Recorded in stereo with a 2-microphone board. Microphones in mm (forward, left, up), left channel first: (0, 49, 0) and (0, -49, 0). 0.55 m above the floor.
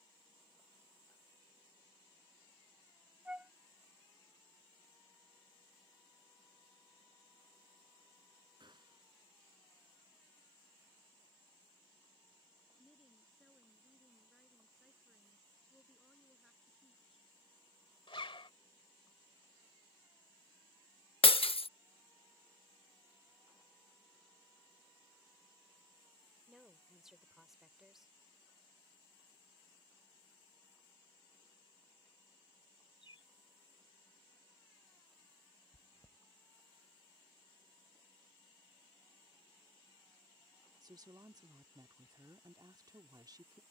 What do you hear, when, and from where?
3.2 s a flute: 10° right (ahead or behind)
8.6 s a gunshot: 50° right (ahead or behind)
12.8 s a woman speaking: centre (ahead or behind)
18.1 s a zipper: 60° left (ahead or behind)
21.2 s breaking glass: 70° left (ahead or behind)
26.5 s a woman speaking: 5° right (ahead or behind)
33.0 s a bird: 60° left (ahead or behind)
35.7 s chewing: 15° left (ahead or behind)
40.8 s a woman speaking: 40° right (ahead or behind)